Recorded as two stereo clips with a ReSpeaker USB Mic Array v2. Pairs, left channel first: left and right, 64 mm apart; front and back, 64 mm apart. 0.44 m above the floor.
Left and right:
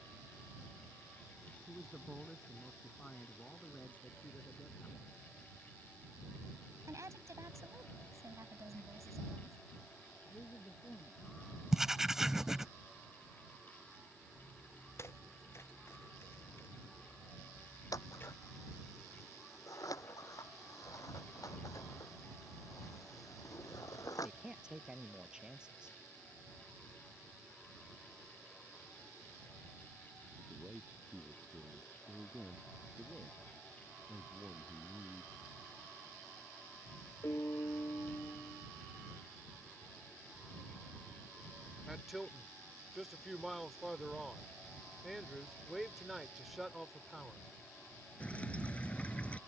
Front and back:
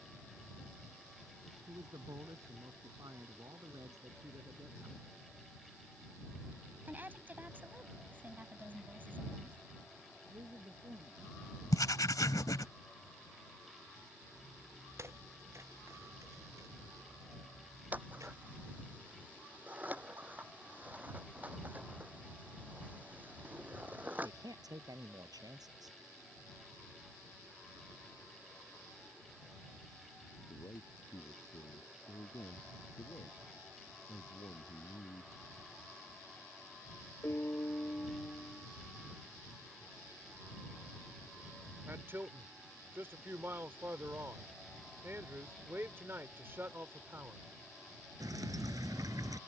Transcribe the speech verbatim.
She was the boldest and most defiant of all the Reds that Peter had ever met. An adjective, absolutely, said half a dozen voices at once. These are the things. We can't take any more chances. The right he was feeling was again the right, as one who knew. At Tilton, just a few miles farther on, Andrews waved to Knight to shut off the power.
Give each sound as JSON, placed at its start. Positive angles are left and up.
{"t": 1.7, "sound": "a man speaking", "azimuth_deg": -175}
{"t": 6.9, "sound": "a woman speaking", "azimuth_deg": -120}
{"t": 10.2, "sound": "a woman speaking", "azimuth_deg": 155}
{"t": 11.7, "sound": "writing", "azimuth_deg": -5}
{"t": 14.3, "sound": "footsteps", "azimuth_deg": 135}
{"t": 17.9, "sound": "scissors", "azimuth_deg": 115}
{"t": 24.2, "sound": "a man speaking", "azimuth_deg": -170}
{"t": 30.5, "sound": "a man speaking", "azimuth_deg": -10}
{"t": 37.2, "sound": "a piano", "azimuth_deg": 50}
{"t": 41.9, "sound": "a man speaking", "azimuth_deg": 180}
{"t": 48.2, "sound": "dripping", "azimuth_deg": 160}